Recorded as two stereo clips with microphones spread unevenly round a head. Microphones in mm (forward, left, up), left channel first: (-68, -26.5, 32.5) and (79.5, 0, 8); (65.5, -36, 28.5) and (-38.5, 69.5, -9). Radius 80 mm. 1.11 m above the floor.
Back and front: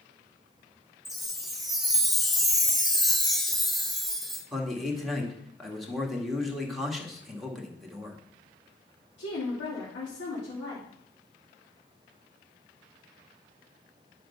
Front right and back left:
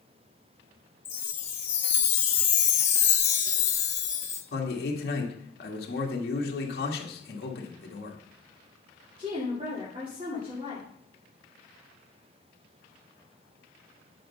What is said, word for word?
On the eighth night, I was more than usually cautious in opening the door. She and her brother are so much alike.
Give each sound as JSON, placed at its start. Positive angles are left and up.
{"t": 1.1, "sound": "a chime", "azimuth_deg": -90, "distance_m": 1.0}
{"t": 4.5, "sound": "a man speaking", "azimuth_deg": -80, "distance_m": 1.7}
{"t": 9.2, "sound": "a woman speaking", "azimuth_deg": -170, "distance_m": 2.5}